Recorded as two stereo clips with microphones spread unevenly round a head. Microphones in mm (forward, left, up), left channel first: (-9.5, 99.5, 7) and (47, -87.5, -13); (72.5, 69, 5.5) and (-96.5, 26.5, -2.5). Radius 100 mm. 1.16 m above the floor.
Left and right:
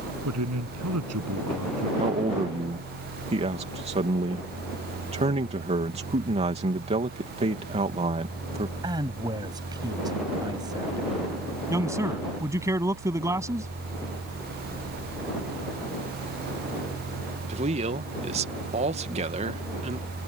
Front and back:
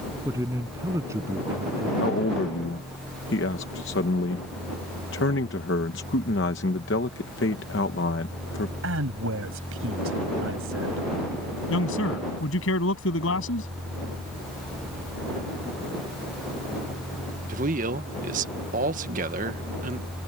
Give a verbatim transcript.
but an intelligible object. How old are you? He asked suddenly, turning to her and scrutinizing the delicate faint outline of her... And where's Pete? I said. Young sir, would you care to look through the glasses? Wheel is altogether an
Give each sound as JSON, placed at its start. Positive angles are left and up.
{"t": 0.2, "sound": "a man speaking", "azimuth_deg": -90}
{"t": 2.0, "sound": "a man speaking", "azimuth_deg": -15}
{"t": 8.8, "sound": "a man speaking", "azimuth_deg": -145}
{"t": 11.7, "sound": "a man speaking", "azimuth_deg": 5}
{"t": 17.5, "sound": "a man speaking", "azimuth_deg": -125}